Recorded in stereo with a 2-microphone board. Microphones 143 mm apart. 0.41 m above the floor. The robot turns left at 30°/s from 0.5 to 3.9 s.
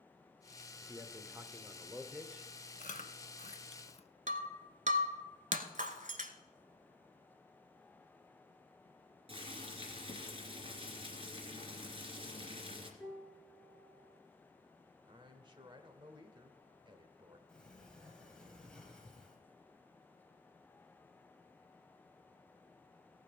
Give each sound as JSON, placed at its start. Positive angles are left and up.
{"t": 0.8, "sound": "a man speaking", "side_deg": -25, "distance_m": 0.8}
{"t": 2.8, "sound": "chewing", "side_deg": 65, "distance_m": 0.6}
{"t": 4.3, "sound": "breaking glass", "side_deg": -65, "distance_m": 1.2}
{"t": 9.3, "sound": "boiling", "side_deg": -45, "distance_m": 2.5}
{"t": 13.0, "sound": "a piano", "side_deg": 0, "distance_m": 1.7}
{"t": 15.0, "sound": "a man speaking", "side_deg": -35, "distance_m": 1.0}
{"t": 17.5, "sound": "a sliding door", "side_deg": 5, "distance_m": 2.5}